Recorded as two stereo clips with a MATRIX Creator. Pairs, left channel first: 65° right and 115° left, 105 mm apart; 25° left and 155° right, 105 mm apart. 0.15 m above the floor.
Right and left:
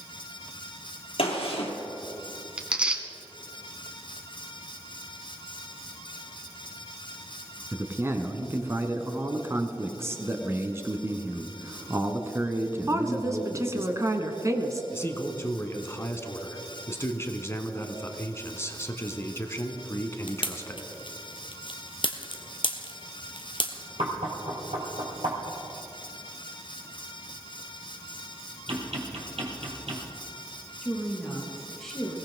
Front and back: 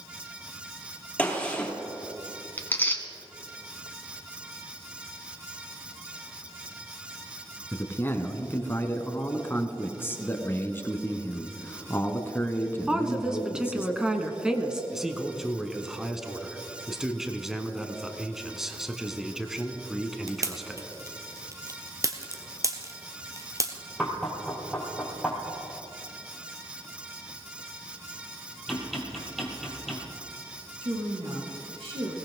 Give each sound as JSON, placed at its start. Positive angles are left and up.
{"t": 1.2, "sound": "a gunshot", "azimuth_deg": -55, "distance_m": 2.5}
{"t": 2.6, "sound": "tearing paper", "azimuth_deg": 50, "distance_m": 1.4}
{"t": 7.7, "sound": "a man speaking", "azimuth_deg": 70, "distance_m": 1.2}
{"t": 12.9, "sound": "a woman speaking", "azimuth_deg": 125, "distance_m": 1.3}
{"t": 14.9, "sound": "a man speaking", "azimuth_deg": -75, "distance_m": 1.2}
{"t": 20.3, "sound": "a pop", "azimuth_deg": -100, "distance_m": 1.3}
{"t": 24.0, "sound": "knocking", "azimuth_deg": 115, "distance_m": 3.0}
{"t": 30.8, "sound": "a woman speaking", "azimuth_deg": -155, "distance_m": 3.5}